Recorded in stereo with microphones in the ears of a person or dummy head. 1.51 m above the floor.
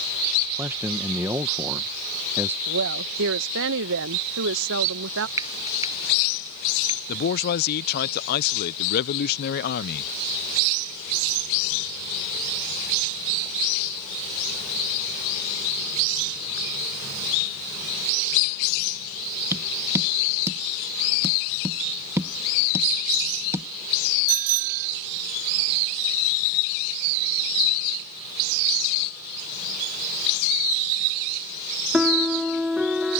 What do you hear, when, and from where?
0.6 s a man speaking: 15° right (ahead or behind)
2.7 s a woman speaking: 65° right (ahead or behind)
5.4 s frying: 20° right (ahead or behind)
7.1 s a man speaking: 50° left (ahead or behind)
19.5 s tapping: 15° right (ahead or behind)
24.3 s a bicycle bell: 80° right
31.9 s a piano: 5° right (ahead or behind)